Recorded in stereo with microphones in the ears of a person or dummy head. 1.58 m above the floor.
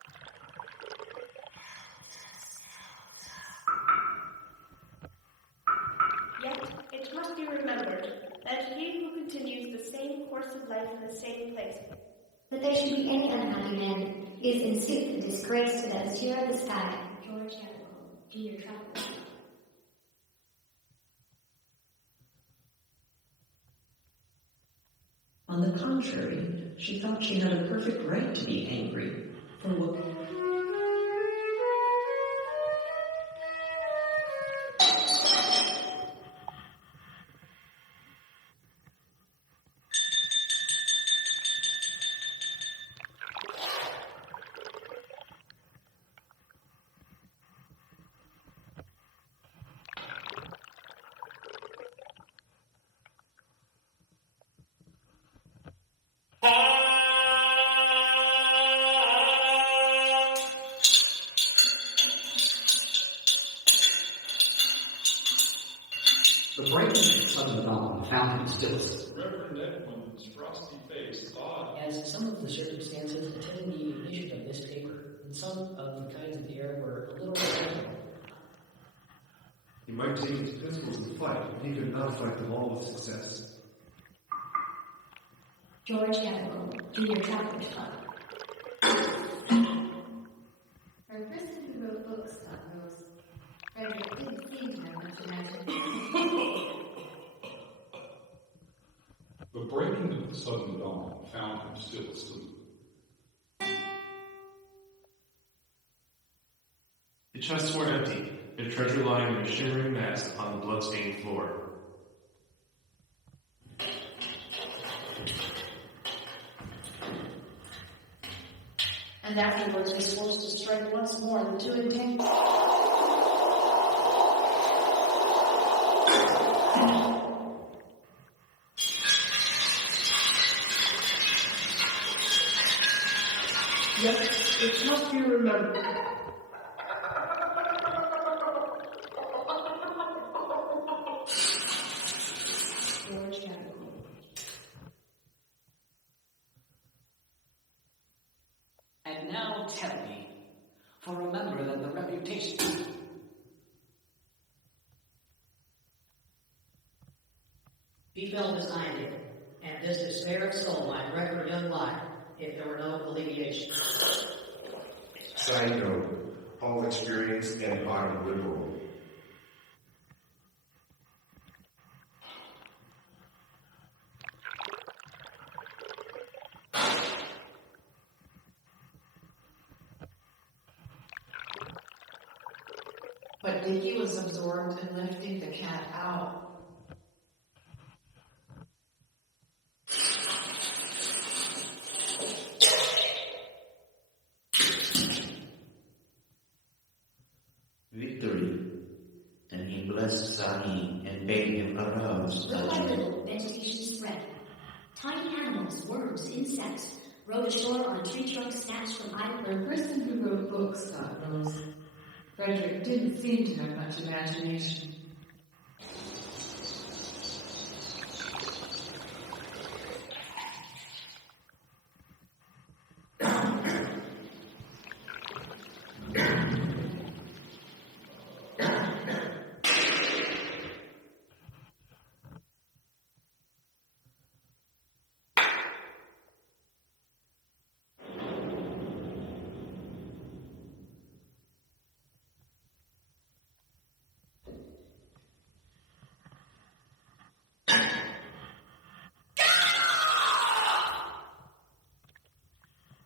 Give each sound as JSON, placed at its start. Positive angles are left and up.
{"t": 1.5, "sound": "whispering", "side_deg": 5, "distance_m": 0.7}
{"t": 3.7, "sound": "knocking", "side_deg": -20, "distance_m": 0.8}
{"t": 6.4, "sound": "a woman speaking", "side_deg": 30, "distance_m": 0.6}
{"t": 12.5, "sound": "a woman speaking", "side_deg": 70, "distance_m": 1.3}
{"t": 17.2, "sound": "a woman speaking", "side_deg": 45, "distance_m": 1.7}
{"t": 18.9, "sound": "a snare drum", "side_deg": 5, "distance_m": 1.1}
{"t": 25.5, "sound": "a woman speaking", "side_deg": 45, "distance_m": 1.0}
{"t": 29.9, "sound": "a flute", "side_deg": 45, "distance_m": 1.2}
{"t": 34.8, "sound": "a doorbell", "side_deg": 15, "distance_m": 1.0}
{"t": 39.9, "sound": "tapping", "side_deg": 30, "distance_m": 0.6}
{"t": 43.5, "sound": "a zipper", "side_deg": 30, "distance_m": 1.9}
{"t": 50.0, "sound": "a drawer", "side_deg": 5, "distance_m": 0.6}
{"t": 56.4, "sound": "singing", "side_deg": -15, "distance_m": 0.7}
{"t": 60.4, "sound": "a rattle", "side_deg": 65, "distance_m": 1.4}
{"t": 66.6, "sound": "a man speaking", "side_deg": 90, "distance_m": 1.7}
{"t": 69.0, "sound": "a man speaking", "side_deg": 30, "distance_m": 0.9}
{"t": 71.8, "sound": "a man speaking", "side_deg": -25, "distance_m": 0.7}
{"t": 77.3, "sound": "a gunshot", "side_deg": 55, "distance_m": 1.7}
{"t": 79.9, "sound": "a man speaking", "side_deg": 50, "distance_m": 0.5}
{"t": 84.3, "sound": "knocking", "side_deg": -60, "distance_m": 0.7}
{"t": 85.9, "sound": "a woman speaking", "side_deg": 30, "distance_m": 1.7}
{"t": 88.8, "sound": "a toilet flushing", "side_deg": 40, "distance_m": 0.6}
{"t": 91.1, "sound": "a woman speaking", "side_deg": 55, "distance_m": 1.5}
{"t": 95.7, "sound": "a cough", "side_deg": -25, "distance_m": 0.5}
{"t": 99.5, "sound": "a man speaking", "side_deg": 75, "distance_m": 1.8}
{"t": 103.6, "sound": "a guitar", "side_deg": -5, "distance_m": 0.9}
{"t": 107.3, "sound": "a man speaking", "side_deg": 10, "distance_m": 1.2}
{"t": 113.6, "sound": "a squeak", "side_deg": 15, "distance_m": 0.8}
{"t": 119.2, "sound": "a woman speaking", "side_deg": 70, "distance_m": 1.0}
{"t": 122.2, "sound": "boiling", "side_deg": 75, "distance_m": 0.7}
{"t": 126.1, "sound": "a toilet flushing", "side_deg": -25, "distance_m": 0.6}
{"t": 128.8, "sound": "a chime", "side_deg": 80, "distance_m": 1.6}
{"t": 134.0, "sound": "a woman speaking", "side_deg": 50, "distance_m": 1.6}
{"t": 135.7, "sound": "laughter", "side_deg": 40, "distance_m": 1.4}
{"t": 141.3, "sound": "writing", "side_deg": 80, "distance_m": 1.7}
{"t": 143.0, "sound": "a woman speaking", "side_deg": 35, "distance_m": 1.0}
{"t": 144.3, "sound": "a finger snap", "side_deg": 45, "distance_m": 1.8}
{"t": 149.1, "sound": "a man speaking", "side_deg": 10, "distance_m": 0.5}
{"t": 152.6, "sound": "a thud", "side_deg": -15, "distance_m": 0.9}
{"t": 158.2, "sound": "a man speaking", "side_deg": 80, "distance_m": 1.9}
{"t": 163.7, "sound": "a gasp", "side_deg": 40, "distance_m": 0.8}
{"t": 165.4, "sound": "a man speaking", "side_deg": 50, "distance_m": 1.2}
{"t": 172.2, "sound": "whispering", "side_deg": 70, "distance_m": 0.8}
{"t": 176.7, "sound": "a gunshot", "side_deg": 70, "distance_m": 1.8}
{"t": 183.4, "sound": "a woman speaking", "side_deg": 75, "distance_m": 1.6}
{"t": 189.9, "sound": "writing", "side_deg": 20, "distance_m": 1.4}
{"t": 192.6, "sound": "a splash", "side_deg": 70, "distance_m": 1.7}
{"t": 194.5, "sound": "a crack", "side_deg": 45, "distance_m": 1.1}
{"t": 197.9, "sound": "a man speaking", "side_deg": 40, "distance_m": 0.7}
{"t": 202.4, "sound": "a woman speaking", "side_deg": 80, "distance_m": 1.0}
{"t": 209.4, "sound": "a woman speaking", "side_deg": 20, "distance_m": 0.7}
{"t": 215.8, "sound": "a bird", "side_deg": 35, "distance_m": 1.5}
{"t": 220.1, "sound": "chewing", "side_deg": 20, "distance_m": 0.6}
{"t": 223.2, "sound": "a cough", "side_deg": 50, "distance_m": 2.0}
{"t": 229.6, "sound": "an explosion", "side_deg": 25, "distance_m": 0.8}
{"t": 235.4, "sound": "a clap", "side_deg": 20, "distance_m": 1.2}
{"t": 238.0, "sound": "an explosion", "side_deg": 70, "distance_m": 1.2}
{"t": 244.4, "sound": "knocking", "side_deg": 20, "distance_m": 1.2}
{"t": 249.4, "sound": "a shout", "side_deg": -65, "distance_m": 0.8}